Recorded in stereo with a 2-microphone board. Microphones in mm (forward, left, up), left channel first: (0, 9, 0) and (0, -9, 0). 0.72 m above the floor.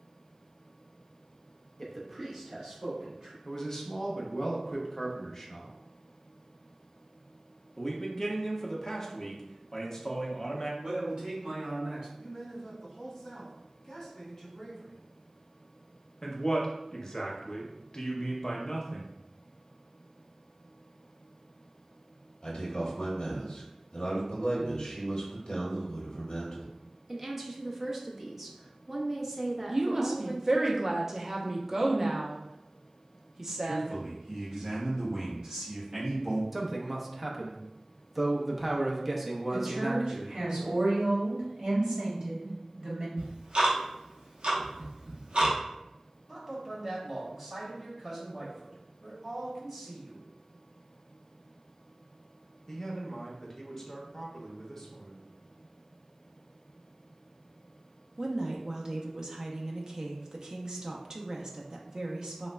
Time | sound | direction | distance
1.8 | a man speaking | 25° left (ahead or behind) | 0.7 m
3.5 | a man speaking | 20° left (ahead or behind) | 0.6 m
7.8 | a man speaking | 25° left (ahead or behind) | 0.6 m
10.8 | a man speaking | 55° right (ahead or behind) | 1.7 m
12.2 | a man speaking | 20° left (ahead or behind) | 1.3 m
16.2 | a man speaking | 30° left (ahead or behind) | 0.7 m
22.4 | a man speaking | 50° left (ahead or behind) | 0.9 m
27.1 | a woman speaking | 20° right (ahead or behind) | 0.6 m
29.7 | a woman speaking | 25° right (ahead or behind) | 0.6 m
33.6 | a man speaking | 40° right (ahead or behind) | 1.3 m
36.5 | a man speaking | 10° right (ahead or behind) | 0.5 m
39.5 | a woman speaking | 60° right (ahead or behind) | 1.4 m
43.2 | ticking | 70° right (ahead or behind) | 0.7 m
46.3 | a man speaking | 25° right (ahead or behind) | 1.6 m
52.7 | a man speaking | 15° left (ahead or behind) | 0.7 m
58.2 | a woman speaking | 40° right (ahead or behind) | 0.5 m